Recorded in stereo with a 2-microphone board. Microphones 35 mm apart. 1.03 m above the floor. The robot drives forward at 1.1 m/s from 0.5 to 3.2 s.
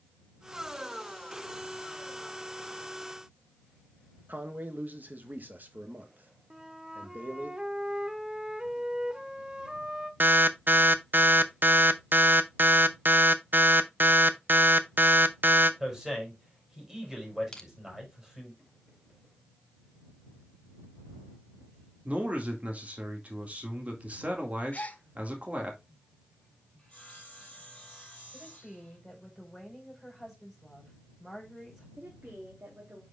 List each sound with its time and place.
4.3 s a man speaking: 65° right (ahead or behind), 1.2 m
6.5 s a flute: 20° right (ahead or behind), 0.9 m
10.2 s an alarm: 75° right (ahead or behind), 0.6 m
15.8 s a man speaking: 10° right (ahead or behind), 4.5 m
17.5 s crushing: 20° left (ahead or behind), 1.0 m
22.1 s a man speaking: 45° right (ahead or behind), 1.9 m
24.7 s a gasp: 50° left (ahead or behind), 0.9 m
26.8 s sawing: 35° left (ahead or behind), 5 m
28.3 s a woman speaking: 5° left (ahead or behind), 4.5 m
32.0 s a woman speaking: 70° right (ahead or behind), 2.5 m